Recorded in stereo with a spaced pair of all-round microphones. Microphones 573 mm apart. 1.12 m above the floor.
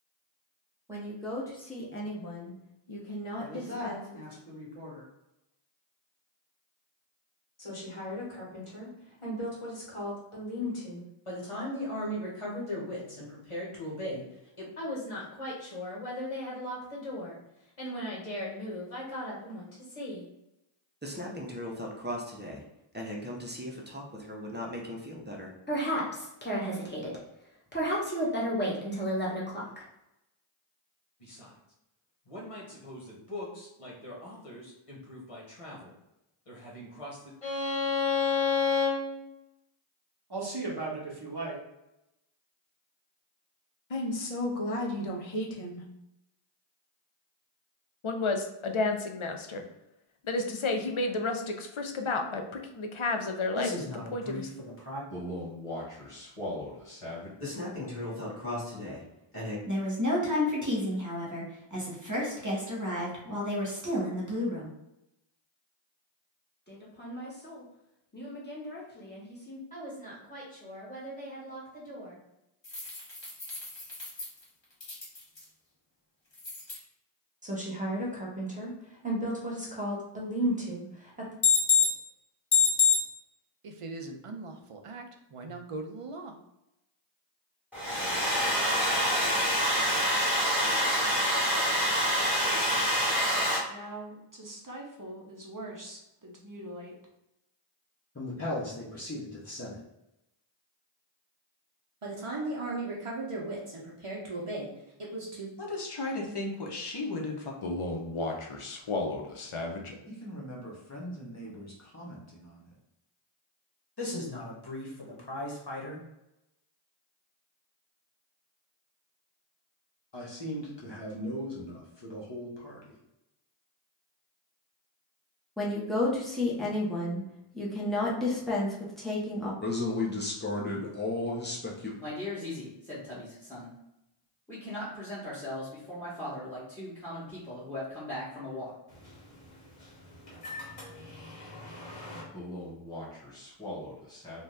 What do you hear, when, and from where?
0.9 s a woman speaking: 5° right (ahead or behind), 1.0 m; by 4.4 s 40° left (ahead or behind), 1.4 m
3.4 s a man speaking: 15° left (ahead or behind), 1.3 m
7.6 s a woman speaking: 55° left (ahead or behind), 1.3 m
11.2 s a woman speaking: 60° left (ahead or behind), 1.4 m
14.8 s a woman speaking: 80° left, 0.9 m
21.0 s a man speaking: 20° right (ahead or behind), 0.5 m
25.7 s a woman speaking: 20° left (ahead or behind), 0.9 m
31.2 s a man speaking: 65° left (ahead or behind), 1.1 m
37.4 s a violin: 65° left (ahead or behind), 1.4 m
40.3 s a man speaking: 40° right (ahead or behind), 0.8 m
43.9 s a woman speaking: 70° left (ahead or behind), 0.7 m
48.0 s a woman speaking: 55° left (ahead or behind), 0.5 m
53.5 s a man speaking: 15° left (ahead or behind), 1.5 m
55.1 s a man speaking: 60° left (ahead or behind), 1.1 m
57.4 s a man speaking: 15° left (ahead or behind), 1.4 m
59.7 s a woman speaking: 30° right (ahead or behind), 1.0 m
66.7 s a woman speaking: 15° left (ahead or behind), 1.0 m
69.7 s a woman speaking: 15° left (ahead or behind), 1.4 m
72.6 s keys jangling: 50° left (ahead or behind), 1.0 m
77.4 s a woman speaking: 15° right (ahead or behind), 0.9 m
81.4 s an alarm: 80° left, 1.0 m
83.6 s a woman speaking: 65° right (ahead or behind), 0.5 m
87.7 s a hair dryer: 5° right (ahead or behind), 1.0 m
93.7 s a woman speaking: 35° right (ahead or behind), 0.6 m
98.2 s a man speaking: 25° left (ahead or behind), 0.6 m
102.0 s a woman speaking: 60° right (ahead or behind), 0.7 m
105.6 s a woman speaking: 45° left (ahead or behind), 0.7 m
107.6 s a man speaking: 60° left (ahead or behind), 0.6 m
110.1 s a man speaking: 30° left (ahead or behind), 0.8 m
114.0 s a man speaking: 40° left (ahead or behind), 0.9 m
120.1 s a man speaking: 45° left (ahead or behind), 0.9 m
125.6 s a woman speaking: centre (ahead or behind), 0.6 m
129.6 s a man speaking: 20° left (ahead or behind), 0.6 m
132.0 s a man speaking: 5° left (ahead or behind), 0.8 m
138.9 s a microwave: 75° left (ahead or behind), 1.2 m
142.3 s a man speaking: 5° left (ahead or behind), 1.6 m